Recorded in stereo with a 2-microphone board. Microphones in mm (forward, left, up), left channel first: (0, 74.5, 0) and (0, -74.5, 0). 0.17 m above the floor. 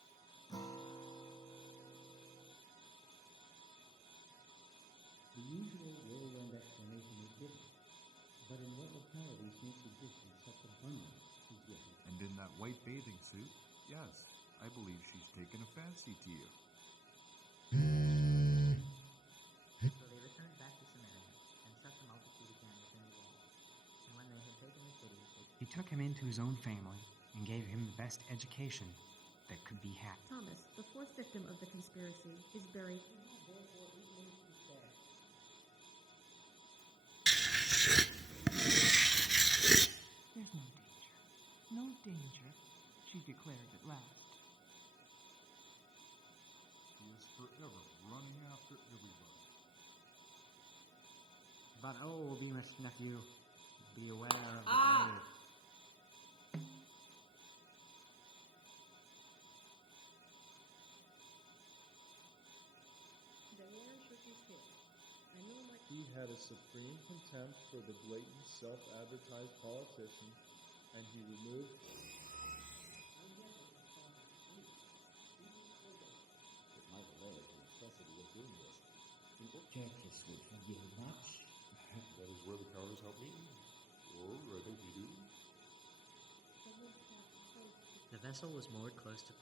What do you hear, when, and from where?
0.5 s a guitar: 25° left (ahead or behind), 2.5 m
5.3 s a man speaking: 25° left (ahead or behind), 3.5 m
12.1 s a man speaking: 15° right (ahead or behind), 1.2 m
17.7 s a phone buzzing: 70° left (ahead or behind), 0.7 m
20.0 s a man speaking: 25° left (ahead or behind), 2.5 m
25.6 s a man speaking: 5° left (ahead or behind), 1.1 m
30.3 s a woman speaking: 20° left (ahead or behind), 1.9 m
33.1 s a man speaking: 15° left (ahead or behind), 6 m
37.3 s writing: 5° right (ahead or behind), 0.9 m
40.4 s a woman speaking: 10° left (ahead or behind), 1.1 m
47.0 s a man speaking: 25° left (ahead or behind), 1.7 m
51.8 s a man speaking: 25° left (ahead or behind), 1.4 m
54.3 s a scream: 40° left (ahead or behind), 2 m
56.5 s a snare drum: 5° left (ahead or behind), 1.0 m
63.5 s a woman speaking: 65° right (ahead or behind), 2.5 m
65.9 s a man speaking: 25° right (ahead or behind), 2.5 m
71.8 s a squeak: 65° left (ahead or behind), 4 m
73.1 s a man speaking: 45° left (ahead or behind), 5.5 m
76.8 s a man speaking: 25° left (ahead or behind), 4 m
79.7 s a man speaking: 75° left (ahead or behind), 4 m
82.1 s a man speaking: centre (ahead or behind), 4 m
86.6 s a woman speaking: 75° left (ahead or behind), 4.5 m
88.1 s a man speaking: 5° left (ahead or behind), 2.0 m